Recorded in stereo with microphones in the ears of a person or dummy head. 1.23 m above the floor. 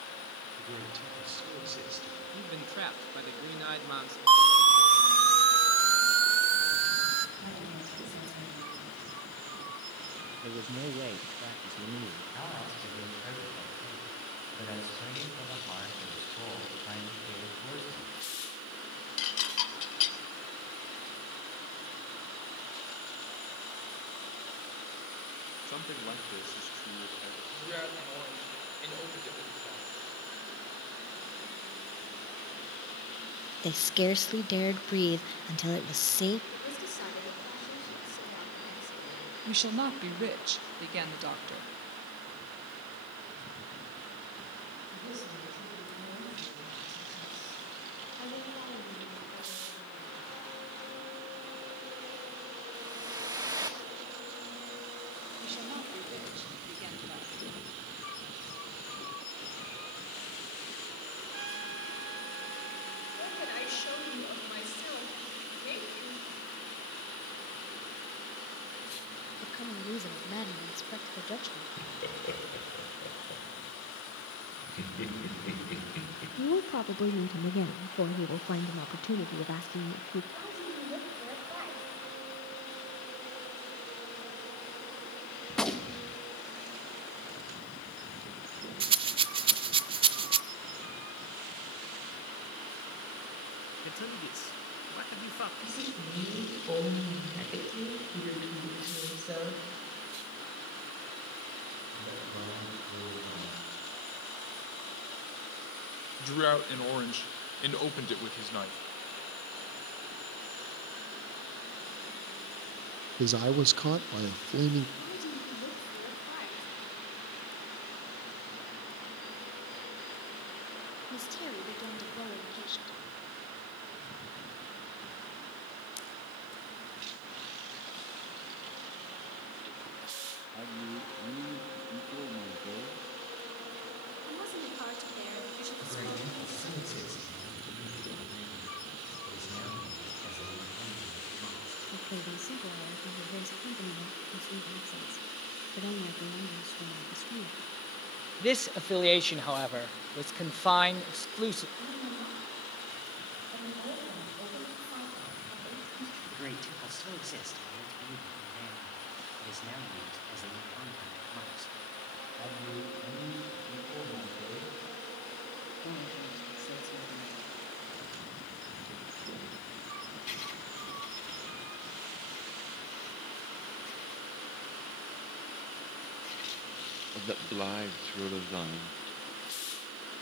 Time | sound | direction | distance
0.6 | a man speaking | 35° right (ahead or behind) | 4.5 m
2.3 | a man speaking | 90° right | 1.4 m
4.3 | a siren | 25° right (ahead or behind) | 2 m
7.4 | a woman speaking | 75° right (ahead or behind) | 10 m
10.4 | a man speaking | 40° right (ahead or behind) | 0.9 m
12.3 | a man speaking | 10° left (ahead or behind) | 6.5 m
19.2 | dishes clattering | 75° left (ahead or behind) | 3.5 m
25.7 | a man speaking | 45° left (ahead or behind) | 2.0 m
27.5 | a man speaking | centre (ahead or behind) | 5.5 m
33.6 | a woman speaking | 20° left (ahead or behind) | 0.6 m
36.5 | a woman speaking | 70° left (ahead or behind) | 4.5 m
39.5 | a woman speaking | 60° right (ahead or behind) | 1.5 m
44.9 | a woman speaking | 60° right (ahead or behind) | 7.5 m
48.2 | a woman speaking | 50° left (ahead or behind) | 5 m
52.7 | a whoosh | 20° right (ahead or behind) | 1.8 m
55.4 | a woman speaking | 35° right (ahead or behind) | 3.5 m
61.3 | a trumpet | 60° right (ahead or behind) | 1.9 m
63.2 | a woman speaking | 60° left (ahead or behind) | 6.5 m
69.4 | a woman speaking | 20° left (ahead or behind) | 1.8 m
71.8 | laughter | 50° left (ahead or behind) | 6 m
76.4 | a woman speaking | 70° left (ahead or behind) | 0.8 m
80.3 | a woman speaking | 15° right (ahead or behind) | 7 m
85.5 | a gunshot | 5° left (ahead or behind) | 1.5 m
88.8 | a rattle | 25° right (ahead or behind) | 0.5 m
93.8 | a man speaking | 65° left (ahead or behind) | 1.1 m
95.6 | a woman speaking | 5° right (ahead or behind) | 5.5 m
101.9 | a man speaking | 65° right (ahead or behind) | 6.5 m
106.2 | a man speaking | 70° left (ahead or behind) | 0.8 m
113.2 | a man speaking | 70° right (ahead or behind) | 0.5 m
115.0 | a woman speaking | 70° left (ahead or behind) | 4 m
121.1 | a woman speaking | 20° left (ahead or behind) | 3 m
126.0 | a pop | 25° left (ahead or behind) | 4.5 m
130.5 | a man speaking | 20° right (ahead or behind) | 1.3 m
134.3 | a woman speaking | 85° right | 4 m
135.8 | a man speaking | 30° left (ahead or behind) | 5 m
141.9 | a woman speaking | 40° left (ahead or behind) | 1.7 m
148.4 | a man speaking | centre (ahead or behind) | 0.5 m
151.8 | a woman speaking | 45° right (ahead or behind) | 7 m
156.3 | a man speaking | centre (ahead or behind) | 3 m
162.4 | a man speaking | 15° right (ahead or behind) | 5.5 m
165.8 | a woman speaking | 90° left | 2.5 m
170.3 | writing | 35° left (ahead or behind) | 9 m
177.2 | a man speaking | 5° right (ahead or behind) | 0.7 m